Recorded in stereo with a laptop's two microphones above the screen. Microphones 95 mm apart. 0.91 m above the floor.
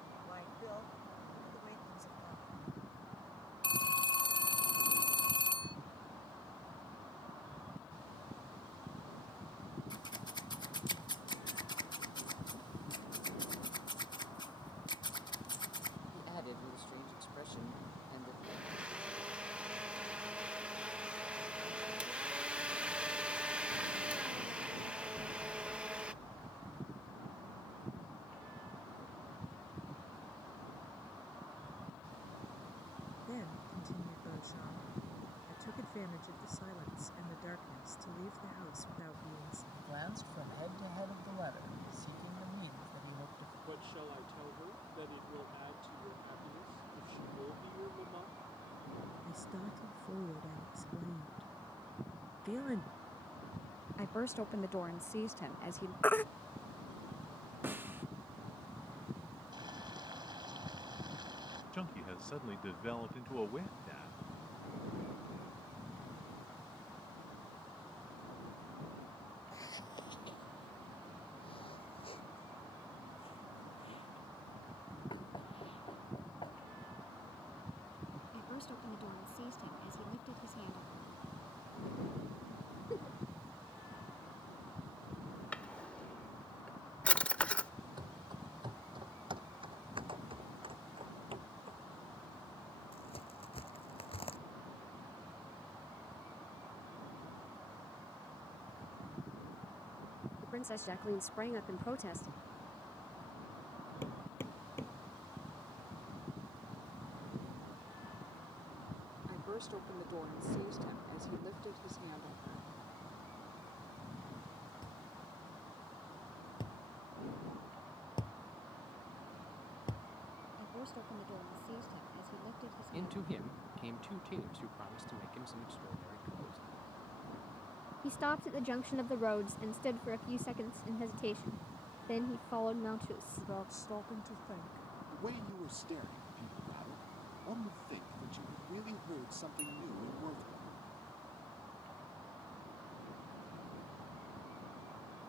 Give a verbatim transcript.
Like Bill, look at the way things have gone. He added with a strange expression, and the Then, continued Beauchamp, I took advantage of the silence and the darkness to leave the house without being seen. He glanced from head to head of the letter, seeking the means that he hoped to... What shall I tell her? That it will add to your happiness, if she will be your mamma? I started forward and exclaimed, Galen! I burst open the door and seized him as he... Chunky has suddenly developed into a wet dad. I burst open the door and seized him as he lifted his hand up. Princess Jacqueline sprang up in protest. I burst open the door and seized him as he lifted his hand on her. I burst open the door and seized him as he lifted his hand. Into him came two tailors who promised to make him some extraordinary clothes. He stopped at the junction of the roads and stood for a few seconds in hesitation. Then he followed Malchus. Without stopping to think. The way you were staring, Peter Rabbit, one would think that you had really heard something new and worthwhile.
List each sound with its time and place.
0.2 s a man speaking: 35° left (ahead or behind)
3.6 s a phone ringing: 60° left (ahead or behind)
9.9 s scissors: 50° left (ahead or behind)
16.1 s a man speaking: 50° left (ahead or behind)
18.4 s a blender: 10° right (ahead or behind)
25.1 s an explosion: 5° right (ahead or behind)
33.3 s a woman speaking: 35° left (ahead or behind)
39.7 s a man speaking: 45° right (ahead or behind)
43.6 s a woman speaking: 65° right (ahead or behind)
49.2 s a woman speaking: centre (ahead or behind)
54.0 s a woman speaking: 30° left (ahead or behind)
56.0 s a baby crying: 20° left (ahead or behind)
57.6 s a snare drum: 20° right (ahead or behind)
59.5 s boiling: 50° right (ahead or behind)
61.7 s a man speaking: 10° left (ahead or behind)
69.5 s footsteps: 35° left (ahead or behind); by 76.0 s 80° left
75.1 s knocking: 55° left (ahead or behind)
78.3 s a woman speaking: 75° left (ahead or behind)
82.9 s a giggle: 35° left (ahead or behind)
85.5 s a drawer: 15° left (ahead or behind)
88.0 s running footsteps: 45° right (ahead or behind); by 91.9 s 75° right (ahead or behind)
92.9 s a crack: 80° left
100.4 s a woman speaking: 25° left (ahead or behind)
104.0 s hammering: 25° left (ahead or behind)
109.3 s a woman speaking: 45° right (ahead or behind)
114.8 s a thud: 50° left (ahead or behind)
120.6 s a woman speaking: 65° right (ahead or behind)
122.9 s a man speaking: 5° right (ahead or behind)
128.0 s a woman speaking: 15° left (ahead or behind)
133.4 s a woman speaking: 35° left (ahead or behind)
135.1 s a man speaking: 75° right (ahead or behind)
139.6 s a bell: 85° right